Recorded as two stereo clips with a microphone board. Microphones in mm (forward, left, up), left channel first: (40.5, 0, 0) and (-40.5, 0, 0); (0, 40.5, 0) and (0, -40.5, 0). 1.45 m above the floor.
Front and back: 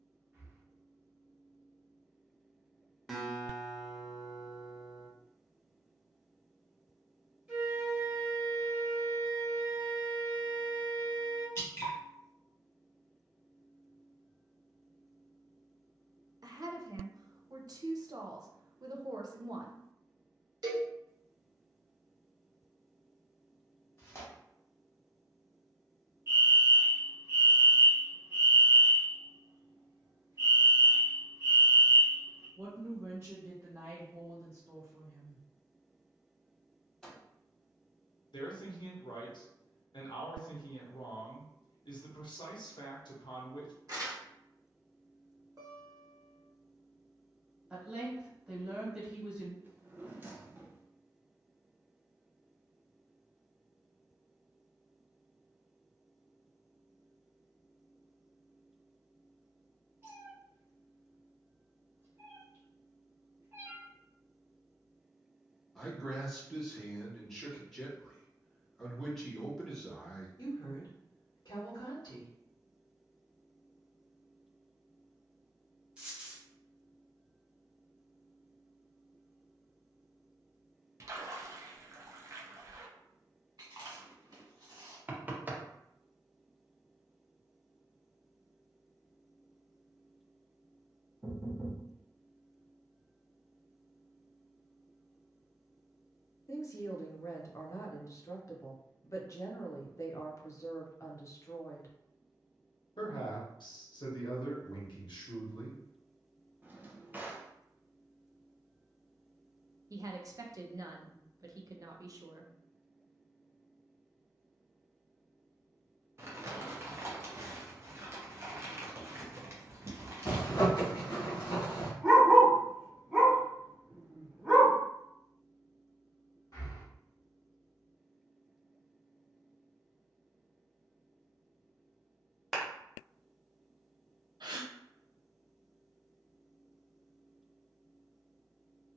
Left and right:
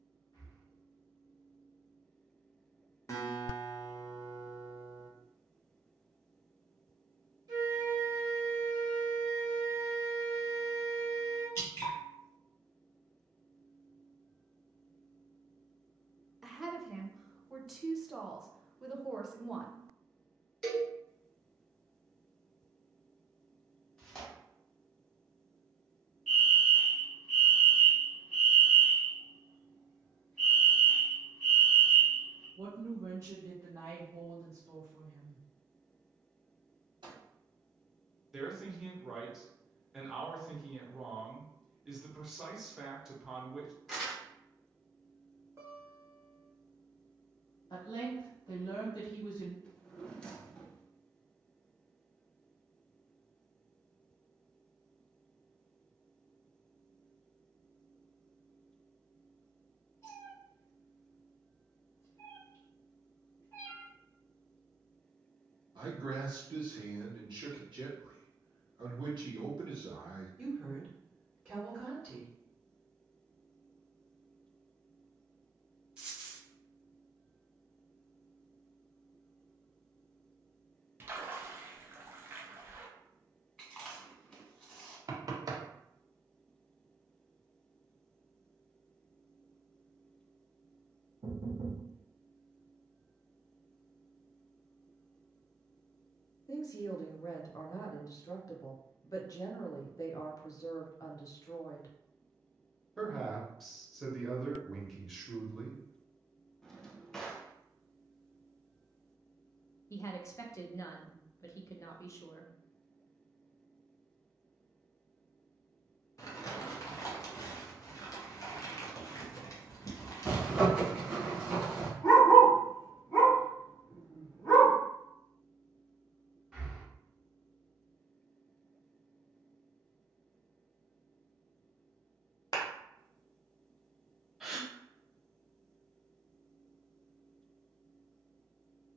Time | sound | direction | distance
0.3 | breathing | 110° left | 1.0 m
3.1 | a guitar | 95° left | 0.7 m
7.5 | a flute | 110° right | 1.2 m
11.6 | dripping | 45° left | 1.1 m
16.4 | a woman speaking | straight behind | 0.5 m
20.6 | a cowbell | 175° left | 0.8 m
24.0 | tearing paper | 10° left | 1.0 m
26.3 | a fire alarm | 175° left | 1.3 m
32.6 | a woman speaking | 130° right | 0.6 m
37.0 | a microwave | 85° right | 1.2 m
38.3 | a man speaking | 5° right | 0.9 m
43.9 | crumpling | straight behind | 1.4 m
45.6 | a guitar | 145° right | 0.9 m
47.7 | a woman speaking | 100° left | 1.3 m
49.6 | a drawer | 155° left | 0.6 m
60.0 | a cat meowing | 130° left | 1.1 m
65.8 | a man speaking | 85° right | 1.3 m
70.4 | a woman speaking | 5° right | 1.1 m
76.0 | a dropped coin | 135° right | 0.9 m
81.0 | a splash | 145° right | 0.5 m
83.6 | chewing | 170° left | 1.8 m
85.1 | knocking | 115° right | 0.5 m
91.2 | knocking | 85° right | 0.7 m
96.5 | a woman speaking | 50° left | 0.7 m
103.0 | a man speaking | straight ahead | 1.0 m
106.6 | a drawer | 165° left | 0.5 m
109.9 | a woman speaking | 140° left | 0.6 m
116.2 | crumpling | 130° left | 0.7 m
120.2 | a zipper | 15° right | 1.3 m
122.0 | a dog barking | 100° left | 1.6 m
126.5 | breathing | 10° right | 1.2 m
132.5 | a clap | 90° left | 0.6 m
134.4 | a gasp | 175° right | 0.5 m